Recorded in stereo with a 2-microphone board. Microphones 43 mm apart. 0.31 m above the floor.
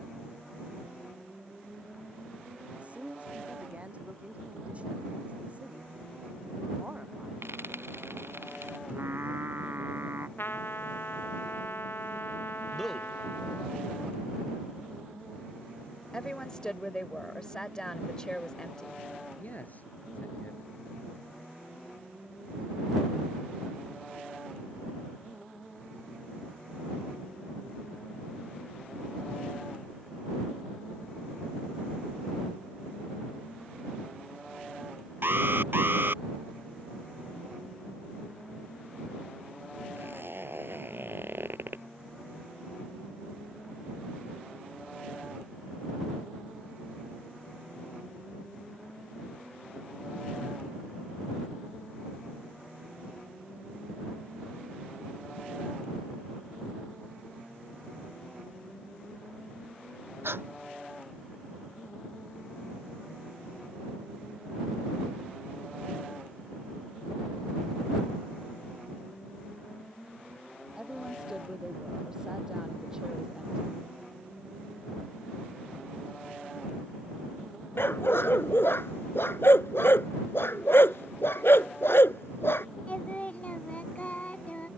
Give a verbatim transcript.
Soon people began to look into the woodshed rooms of the city, horrified. Everyone stood where they were or sat down if the chair was empty. Yes. Everyone stood where they were or sat down if the chair was empty.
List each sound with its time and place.
2.7 s a woman speaking: 30° right (ahead or behind)
7.4 s frying: 85° right
8.9 s singing: 75° right (ahead or behind)
10.4 s a trumpet: 60° left (ahead or behind)
12.7 s a man speaking: 5° left (ahead or behind)
16.1 s a woman speaking: 20° left (ahead or behind)
19.4 s a man speaking: 45° left (ahead or behind)
35.2 s an alarm: 65° right (ahead or behind)
40.0 s a zipper: 70° right (ahead or behind)
60.2 s breathing: 80° right
70.8 s a woman speaking: 20° right (ahead or behind)
77.8 s a dog barking: 80° left
82.9 s singing: 40° left (ahead or behind)